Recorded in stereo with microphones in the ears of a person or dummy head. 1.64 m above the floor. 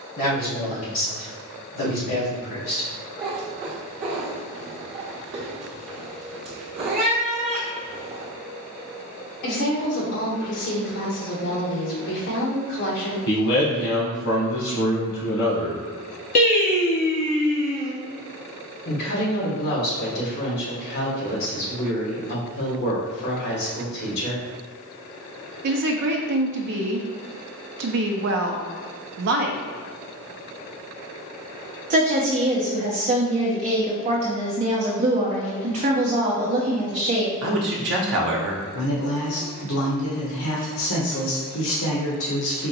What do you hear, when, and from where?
0.2 s a man speaking: 40° left (ahead or behind), 1.6 m
3.2 s a cat meowing: 30° right (ahead or behind), 1.2 m
9.4 s a woman speaking: 55° left (ahead or behind), 1.3 m
13.3 s a man speaking: 65° left (ahead or behind), 1.0 m
16.4 s singing: 45° left (ahead or behind), 1.3 m
18.9 s a woman speaking: 60° left (ahead or behind), 1.6 m
25.6 s a woman speaking: 55° right (ahead or behind), 0.6 m
31.9 s a woman speaking: 35° right (ahead or behind), 0.9 m
37.4 s a man speaking: 60° right (ahead or behind), 0.8 m
38.7 s a man speaking: 75° left (ahead or behind), 0.9 m